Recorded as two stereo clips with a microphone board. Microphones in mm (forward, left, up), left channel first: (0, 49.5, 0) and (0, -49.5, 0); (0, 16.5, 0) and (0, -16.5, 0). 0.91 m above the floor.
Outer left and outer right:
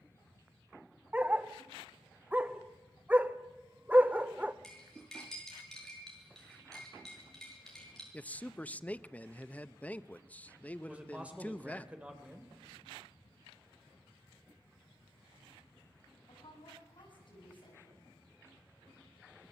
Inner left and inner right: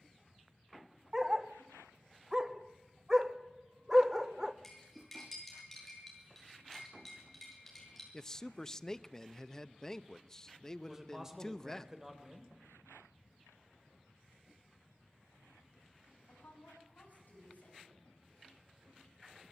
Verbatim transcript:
If super snake men had had banquets, they would have been too vast. Could not win?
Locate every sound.
1.1 s a dog barking: 15° right (ahead or behind), 0.8 m
4.6 s cutlery clinking: 5° left (ahead or behind), 8.5 m
8.1 s a man speaking: 15° left (ahead or behind), 0.7 m
10.9 s a man speaking: 10° right (ahead or behind), 3 m
16.3 s a woman speaking: 55° left (ahead or behind), 8.5 m